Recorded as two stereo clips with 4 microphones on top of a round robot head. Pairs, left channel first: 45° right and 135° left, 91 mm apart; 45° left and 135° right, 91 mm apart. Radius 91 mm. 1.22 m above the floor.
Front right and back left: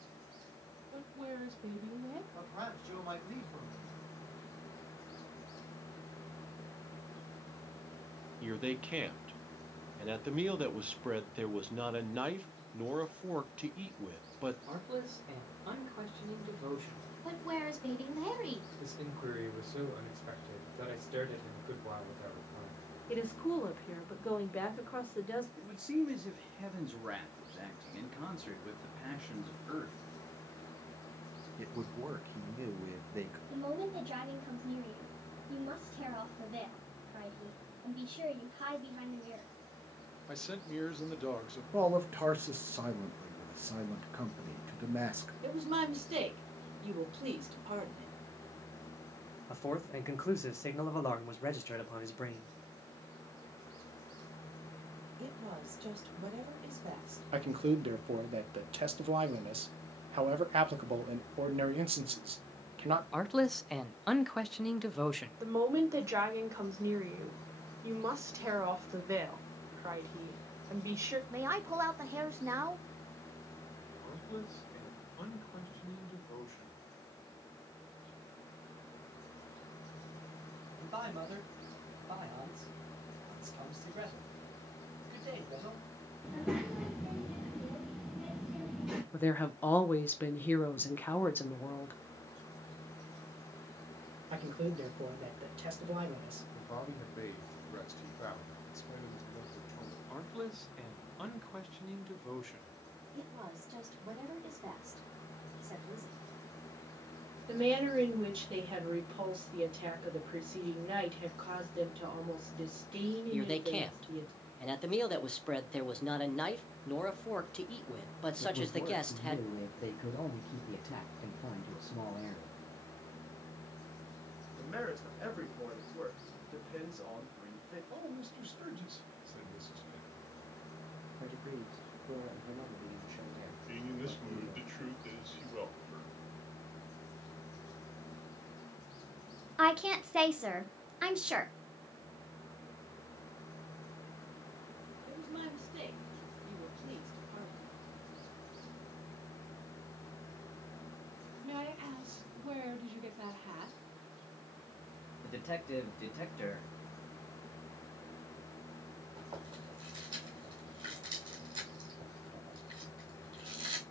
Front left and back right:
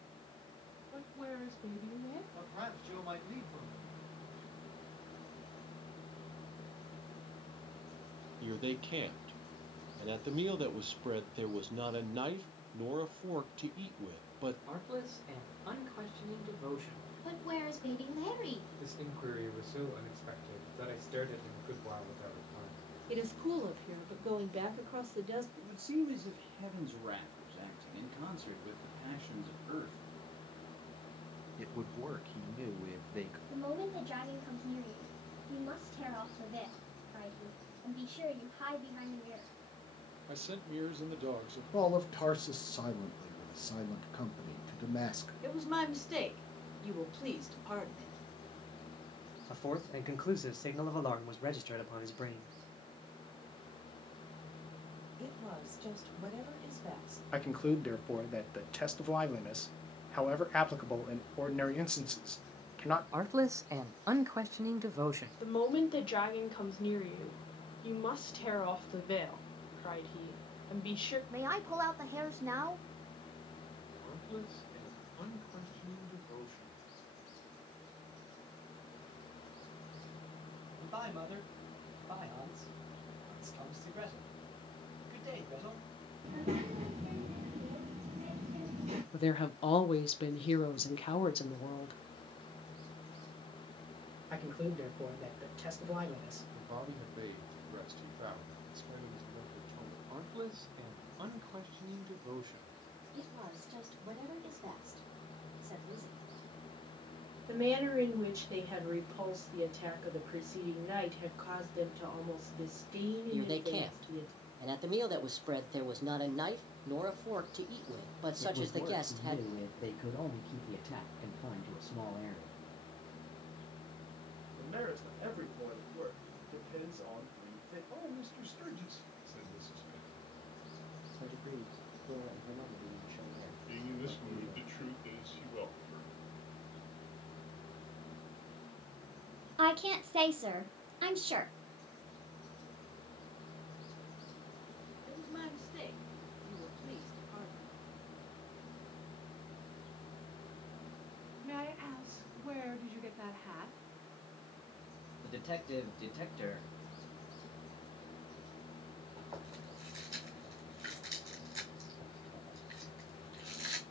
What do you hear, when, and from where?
0.9 s a woman speaking: 145° left, 1.1 m; by 2.2 s 50° left, 0.7 m
2.3 s a man speaking: 170° right, 2 m
8.4 s a man speaking: 155° right, 0.5 m
14.7 s a man speaking: 160° left, 1.4 m
17.2 s a woman speaking: 55° left, 1.7 m
18.8 s a man speaking: straight behind, 2 m
23.1 s a woman speaking: 120° right, 0.8 m
25.6 s a man speaking: 145° right, 0.7 m
31.6 s a man speaking: 165° left, 0.6 m
33.5 s a woman speaking: 165° left, 1.8 m
40.3 s a man speaking: 130° right, 0.6 m
41.7 s a man speaking: 70° left, 0.7 m
45.4 s a woman speaking: 140° left, 1.0 m
49.5 s a man speaking: 10° left, 0.9 m
55.2 s a woman speaking: 155° left, 1.4 m
57.3 s a man speaking: 125° left, 0.8 m
63.1 s a man speaking: 135° right, 0.5 m
65.4 s a woman speaking: 75° left, 1.1 m
71.3 s a woman speaking: straight behind, 0.6 m
74.0 s a man speaking: 10° left, 1.4 m
80.8 s a man speaking: straight behind, 2.5 m
86.2 s a child speaking: 140° right, 0.5 m
89.1 s a woman speaking: 20° left, 0.6 m
94.3 s a man speaking: 160° left, 1.3 m
96.5 s a man speaking: 105° right, 0.9 m
100.1 s a man speaking: 135° right, 0.7 m
103.1 s a woman speaking: 175° right, 1.9 m
107.5 s a woman speaking: 170° left, 2 m
113.3 s a man speaking: 125° right, 0.8 m
118.4 s a man speaking: straight ahead, 0.7 m
124.6 s a man speaking: 135° right, 1.5 m
127.9 s a man speaking: 155° left, 1.4 m
131.2 s a man speaking: 175° right, 0.6 m
133.7 s a man speaking: 50° left, 1.6 m
139.6 s a woman speaking: 150° right, 0.7 m
145.1 s a woman speaking: 140° left, 1.0 m
151.4 s a woman speaking: 155° left, 1.1 m
155.2 s a man speaking: 20° left, 1.1 m
159.2 s chewing: 175° left, 2.5 m